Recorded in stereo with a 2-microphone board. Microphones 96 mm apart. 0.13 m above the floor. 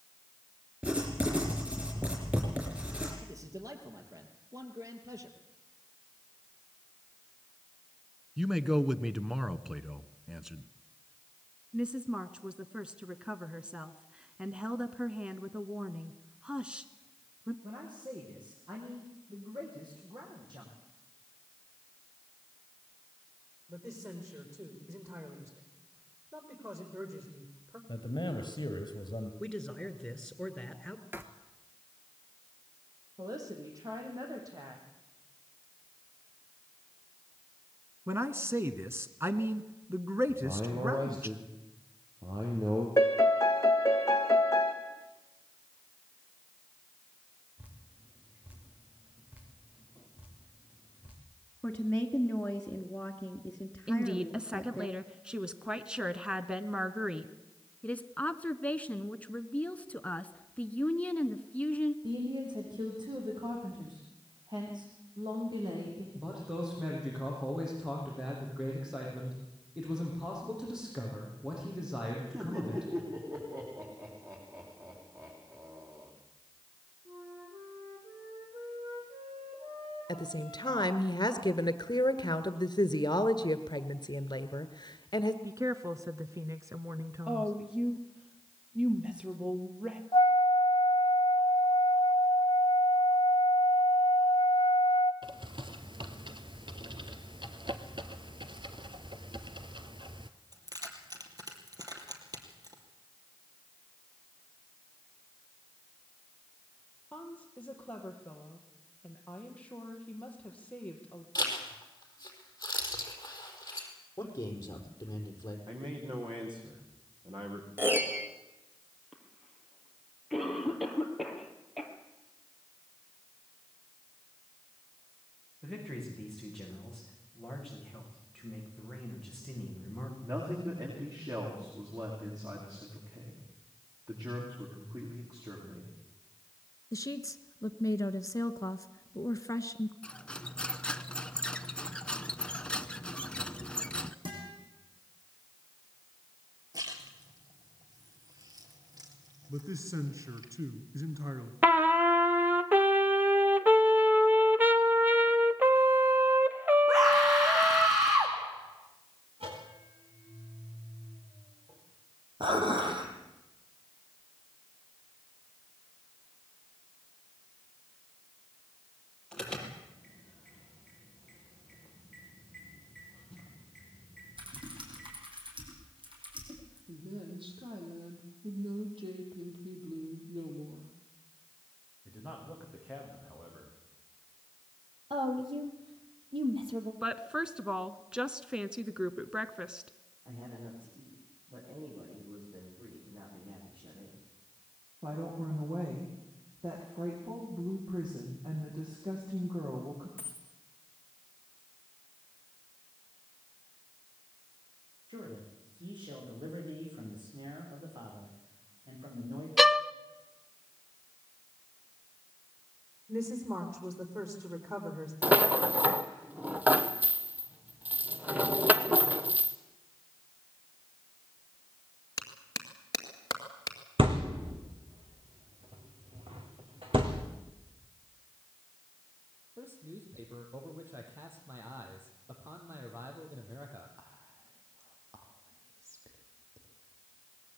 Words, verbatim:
This is delightful, my friend. One grand pleasure. You may go with me tomorrow, Plato answered. Missus March was the first to recover herself and held up her hand with a warning. Hush! When, when I say this, I mean the greatest ground jump. But this censure, too, is entirely mistaken. Not because it urges me per- That the man was serious was un- We desire this or that out- Felicity tried another tack. When I say this, I mean the greatest I'm ground arrested. I know. For to make a noise in walking is entirely... Indeed, a second later, she was quite sure it had been Marguerite. It is observation which reveals to us the union and the fusion... The Indians had killed two of the carpenters, hence long delay. But though Smerdjakov always talked of that with great excitement, it was impossible to discover what he desired to come of it. At the same time, he has given a clear account of the physiology of pregnancy and labor, and has... Be careful, said the Phoenix in warning tones. Oh, you... you miserable wretch. Hans is a clever fellow, and I am sure he must have saved a... What game's up? Demanded Flint. I made no answer, and I re- The victories of these two generals largely helped to make the reign of Justinian remarkable. Nothing but empty shells was left inside the central cave. The Germans were completely exterminated. The sheets looked made out of sailcloth, but were fresh and... But this censure, too, is entirely... Skyland would know J. Pinkney Blue no more. They did not look at the cabinet, however. Oh, you, you miserable... But first of all, just fancy the group at breakfast. I had enough to eat, but anybody who has been free cannot be happy shut in. If I don't run away, that frightful blue prison and the disgusting girl will come... Surely. He shall deliver thee from the snare of the fowler, and from the noise... Missus March was the first to recover herself. First newspaper over which I cast my eyes upon my arrival in America...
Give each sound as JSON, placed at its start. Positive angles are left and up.
{"t": 0.8, "sound": "writing", "side_deg": -20, "distance_m": 5.5}
{"t": 3.2, "sound": "a man speaking", "side_deg": -40, "distance_m": 3.5}
{"t": 8.4, "sound": "a man speaking", "side_deg": -5, "distance_m": 1.0}
{"t": 11.7, "sound": "a woman speaking", "side_deg": -10, "distance_m": 1.4}
{"t": 17.6, "sound": "a man speaking", "side_deg": -55, "distance_m": 5.5}
{"t": 23.7, "sound": "a man speaking", "side_deg": -30, "distance_m": 7.0}
{"t": 27.9, "sound": "a man speaking", "side_deg": 55, "distance_m": 2.5}
{"t": 29.4, "sound": "a man speaking", "side_deg": 5, "distance_m": 2.5}
{"t": 31.1, "sound": "writing", "side_deg": -25, "distance_m": 1.7}
{"t": 33.2, "sound": "a woman speaking", "side_deg": -40, "distance_m": 6.0}
{"t": 38.1, "sound": "a man speaking", "side_deg": -30, "distance_m": 1.3}
{"t": 40.3, "sound": "a man speaking", "side_deg": -45, "distance_m": 4.0}
{"t": 43.0, "sound": "a piano", "side_deg": 35, "distance_m": 2.5}
{"t": 47.6, "sound": "dripping", "side_deg": -15, "distance_m": 5.5}
{"t": 51.6, "sound": "a woman speaking", "side_deg": 10, "distance_m": 1.7}
{"t": 53.9, "sound": "a woman speaking", "side_deg": -10, "distance_m": 1.3}
{"t": 57.8, "sound": "a woman speaking", "side_deg": 15, "distance_m": 1.1}
{"t": 62.0, "sound": "a woman speaking", "side_deg": -55, "distance_m": 7.0}
{"t": 66.2, "sound": "a man speaking", "side_deg": -5, "distance_m": 7.0}
{"t": 72.3, "sound": "laughter", "side_deg": -40, "distance_m": 6.5}
{"t": 77.0, "sound": "a flute", "side_deg": -75, "distance_m": 4.5}
{"t": 80.1, "sound": "a woman speaking", "side_deg": 50, "distance_m": 1.7}
{"t": 85.4, "sound": "a woman speaking", "side_deg": -35, "distance_m": 1.4}
{"t": 87.3, "sound": "a woman speaking", "side_deg": -10, "distance_m": 3.0}
{"t": 90.1, "sound": "a flute", "side_deg": 60, "distance_m": 2.0}
{"t": 95.2, "sound": "a bird", "side_deg": -60, "distance_m": 1.4}
{"t": 100.5, "sound": "keys jangling", "side_deg": -45, "distance_m": 2.5}
{"t": 107.1, "sound": "a woman speaking", "side_deg": 15, "distance_m": 4.5}
{"t": 111.3, "sound": "a zipper", "side_deg": 40, "distance_m": 4.5}
{"t": 114.2, "sound": "a man speaking", "side_deg": 35, "distance_m": 5.5}
{"t": 115.7, "sound": "a man speaking", "side_deg": -60, "distance_m": 6.5}
{"t": 117.8, "sound": "a piano", "side_deg": -25, "distance_m": 2.5}
{"t": 119.1, "sound": "a cough", "side_deg": 0, "distance_m": 4.0}
{"t": 125.6, "sound": "a man speaking", "side_deg": 5, "distance_m": 10.0}
{"t": 130.2, "sound": "a man speaking", "side_deg": -45, "distance_m": 9.0}
{"t": 136.9, "sound": "a woman speaking", "side_deg": 35, "distance_m": 1.4}
{"t": 140.0, "sound": "cutlery clinking", "side_deg": 10, "distance_m": 0.9}
{"t": 144.2, "sound": "a guitar", "side_deg": -65, "distance_m": 7.0}
{"t": 146.7, "sound": "a splash", "side_deg": -45, "distance_m": 2.5}
{"t": 149.5, "sound": "a man speaking", "side_deg": -35, "distance_m": 2.0}
{"t": 151.6, "sound": "a trumpet", "side_deg": -20, "distance_m": 0.9}
{"t": 156.9, "sound": "a scream", "side_deg": -45, "distance_m": 6.5}
{"t": 159.4, "sound": "a bell", "side_deg": -85, "distance_m": 6.0}
{"t": 162.4, "sound": "dishes clattering", "side_deg": -65, "distance_m": 3.5}
{"t": 169.3, "sound": "an alarm", "side_deg": 10, "distance_m": 5.5}
{"t": 174.3, "sound": "typing on a keyboard", "side_deg": -65, "distance_m": 6.0}
{"t": 176.9, "sound": "a woman speaking", "side_deg": -65, "distance_m": 5.0}
{"t": 182.1, "sound": "a man speaking", "side_deg": -10, "distance_m": 8.5}
{"t": 185.1, "sound": "a woman speaking", "side_deg": -70, "distance_m": 4.0}
{"t": 187.0, "sound": "a woman speaking", "side_deg": -10, "distance_m": 1.1}
{"t": 190.2, "sound": "a man speaking", "side_deg": -65, "distance_m": 8.0}
{"t": 195.0, "sound": "a woman speaking", "side_deg": -55, "distance_m": 7.0}
{"t": 200.2, "sound": "a dropped coin", "side_deg": 25, "distance_m": 4.0}
{"t": 205.1, "sound": "a man speaking", "side_deg": -55, "distance_m": 9.5}
{"t": 209.6, "sound": "a violin", "side_deg": 0, "distance_m": 0.6}
{"t": 213.1, "sound": "a woman speaking", "side_deg": -30, "distance_m": 6.0}
{"t": 215.2, "sound": "a rattle", "side_deg": -20, "distance_m": 0.9}
{"t": 222.2, "sound": "a clap", "side_deg": 40, "distance_m": 2.0}
{"t": 224.0, "sound": "a thud", "side_deg": -75, "distance_m": 3.0}
{"t": 229.6, "sound": "a man speaking", "side_deg": -25, "distance_m": 4.0}
{"t": 234.0, "sound": "whispering", "side_deg": -30, "distance_m": 5.0}